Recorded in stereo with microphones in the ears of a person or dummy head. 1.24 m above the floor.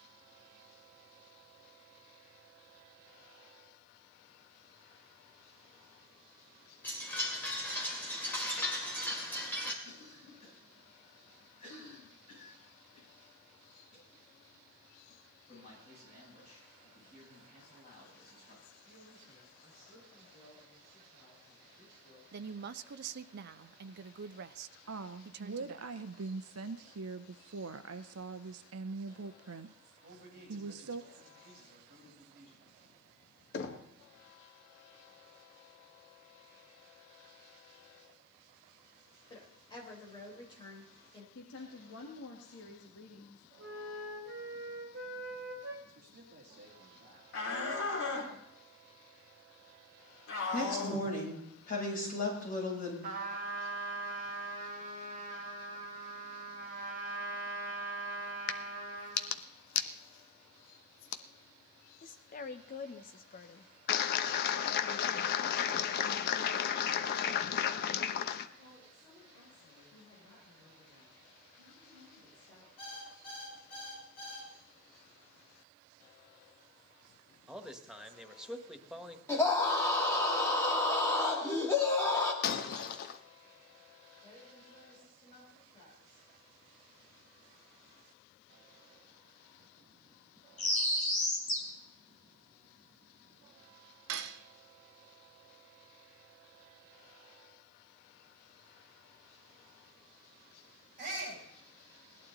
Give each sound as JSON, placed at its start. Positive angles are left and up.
{"t": 6.8, "sound": "a chime", "side_deg": 5, "distance_m": 2.5}
{"t": 9.8, "sound": "a cough", "side_deg": 35, "distance_m": 8.0}
{"t": 15.5, "sound": "a man speaking", "side_deg": 40, "distance_m": 9.5}
{"t": 18.9, "sound": "a man speaking", "side_deg": 30, "distance_m": 9.5}
{"t": 22.3, "sound": "a woman speaking", "side_deg": -55, "distance_m": 0.6}
{"t": 24.9, "sound": "a woman speaking", "side_deg": -70, "distance_m": 0.8}
{"t": 30.0, "sound": "a man speaking", "side_deg": -45, "distance_m": 8.5}
{"t": 33.5, "sound": "knocking", "side_deg": 70, "distance_m": 2.0}
{"t": 39.3, "sound": "a woman speaking", "side_deg": 20, "distance_m": 4.0}
{"t": 41.4, "sound": "a woman speaking", "side_deg": 70, "distance_m": 2.0}
{"t": 43.6, "sound": "a flute", "side_deg": -50, "distance_m": 5.0}
{"t": 45.8, "sound": "a man speaking", "side_deg": -50, "distance_m": 3.0}
{"t": 47.3, "sound": "a shout", "side_deg": 60, "distance_m": 3.5}
{"t": 50.5, "sound": "a woman speaking", "side_deg": 40, "distance_m": 8.0}
{"t": 53.0, "sound": "a trumpet", "side_deg": -45, "distance_m": 3.0}
{"t": 58.5, "sound": "a crack", "side_deg": 65, "distance_m": 0.9}
{"t": 62.0, "sound": "a woman speaking", "side_deg": 40, "distance_m": 1.2}
{"t": 63.9, "sound": "a clap", "side_deg": 60, "distance_m": 0.9}
{"t": 68.6, "sound": "a woman speaking", "side_deg": 15, "distance_m": 6.0}
{"t": 72.8, "sound": "an alarm clock", "side_deg": 40, "distance_m": 6.5}
{"t": 77.5, "sound": "a man speaking", "side_deg": 0, "distance_m": 1.6}
{"t": 79.3, "sound": "a scream", "side_deg": 10, "distance_m": 2.5}
{"t": 82.4, "sound": "breaking glass", "side_deg": 55, "distance_m": 1.1}
{"t": 84.2, "sound": "a woman speaking", "side_deg": 25, "distance_m": 4.0}
{"t": 90.6, "sound": "a bird", "side_deg": 35, "distance_m": 1.4}
{"t": 94.1, "sound": "cutlery clinking", "side_deg": -65, "distance_m": 0.8}
{"t": 101.0, "sound": "a shout", "side_deg": -45, "distance_m": 8.0}